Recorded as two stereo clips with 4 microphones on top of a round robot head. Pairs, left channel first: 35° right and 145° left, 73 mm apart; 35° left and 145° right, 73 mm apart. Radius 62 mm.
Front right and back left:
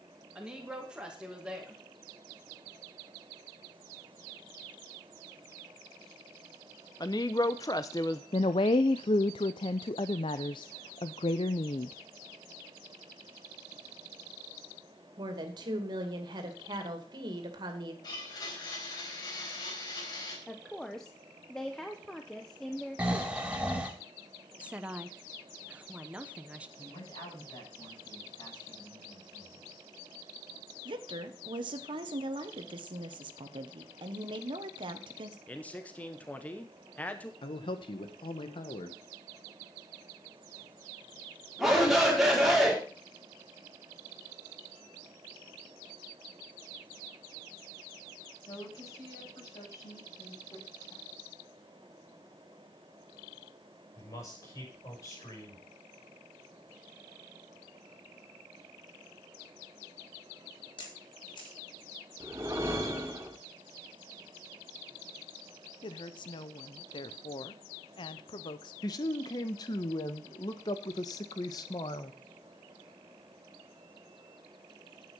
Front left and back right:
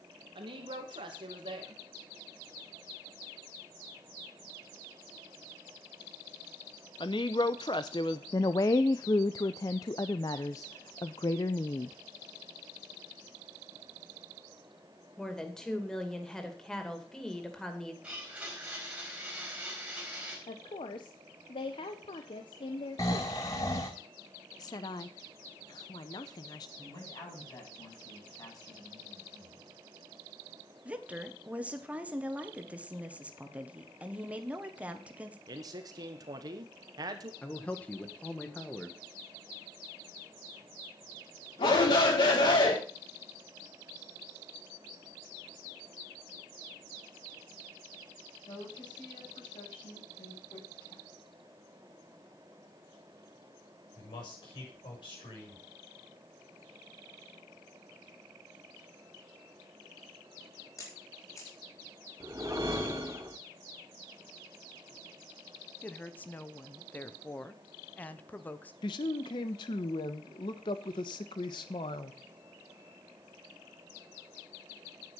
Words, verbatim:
A Negro Trust, it was there. A Negro Trust, it was. Then away he flew to attend to other matters of greater need. More than two million head of cattle feed upon these. Of course, they have pockets in their feet, said I. Why, nothing. I He went out of that cornfield faster than he came. Victor was surprised and delighted to see Missus Pontellier, and he made no attempt to convince. In sixteen twenty, add to. I will help you with all my power. Delicacy of perception and quick tap. We must keep upstream. It hurts no one, therefore, and provokes. He soon came to and looked up with a sickly smile.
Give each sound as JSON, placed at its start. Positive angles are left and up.
{"t": 0.3, "sound": "a woman speaking", "azimuth_deg": -135, "distance_m": 2.0}
{"t": 7.0, "sound": "a woman speaking", "azimuth_deg": 5, "distance_m": 0.5}
{"t": 8.3, "sound": "a woman speaking", "azimuth_deg": -15, "distance_m": 0.5}
{"t": 15.2, "sound": "a woman speaking", "azimuth_deg": 115, "distance_m": 2.5}
{"t": 18.0, "sound": "a blender", "azimuth_deg": -70, "distance_m": 4.5}
{"t": 20.5, "sound": "a woman speaking", "azimuth_deg": 50, "distance_m": 1.0}
{"t": 23.0, "sound": "snoring", "azimuth_deg": 75, "distance_m": 1.3}
{"t": 24.6, "sound": "a woman speaking", "azimuth_deg": 70, "distance_m": 1.0}
{"t": 26.8, "sound": "a man speaking", "azimuth_deg": -5, "distance_m": 8.0}
{"t": 30.9, "sound": "a woman speaking", "azimuth_deg": 140, "distance_m": 1.3}
{"t": 35.5, "sound": "a man speaking", "azimuth_deg": -105, "distance_m": 1.1}
{"t": 37.4, "sound": "a man speaking", "azimuth_deg": -40, "distance_m": 1.6}
{"t": 41.6, "sound": "a shout", "azimuth_deg": 60, "distance_m": 4.5}
{"t": 48.5, "sound": "a woman speaking", "azimuth_deg": 5, "distance_m": 6.5}
{"t": 54.0, "sound": "a man speaking", "azimuth_deg": 10, "distance_m": 7.0}
{"t": 60.8, "sound": "a camera shutter", "azimuth_deg": -15, "distance_m": 4.0}
{"t": 62.2, "sound": "a whoosh", "azimuth_deg": 180, "distance_m": 1.2}
{"t": 65.8, "sound": "a woman speaking", "azimuth_deg": -35, "distance_m": 1.1}
{"t": 68.8, "sound": "a man speaking", "azimuth_deg": 5, "distance_m": 1.1}